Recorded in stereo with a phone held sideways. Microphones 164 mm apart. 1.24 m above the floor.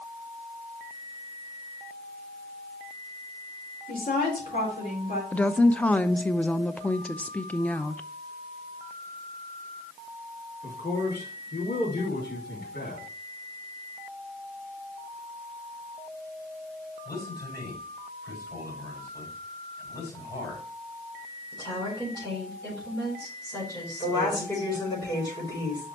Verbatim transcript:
Besides profiting by a dozen times he was on the point of speaking out. Of course, you will do what you think best. Listen to me, Chris told him earnestly, and listen hard. The tower contained implements such as... The last figures on the page for these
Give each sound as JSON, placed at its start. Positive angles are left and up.
{"t": 3.9, "sound": "a woman speaking", "side_deg": 50, "distance_m": 4.0}
{"t": 5.3, "sound": "a woman speaking", "side_deg": 10, "distance_m": 0.5}
{"t": 10.6, "sound": "a man speaking", "side_deg": 80, "distance_m": 3.0}
{"t": 17.1, "sound": "a man speaking", "side_deg": 20, "distance_m": 6.0}
{"t": 21.5, "sound": "a woman speaking", "side_deg": 15, "distance_m": 4.5}
{"t": 24.0, "sound": "a woman speaking", "side_deg": 20, "distance_m": 5.5}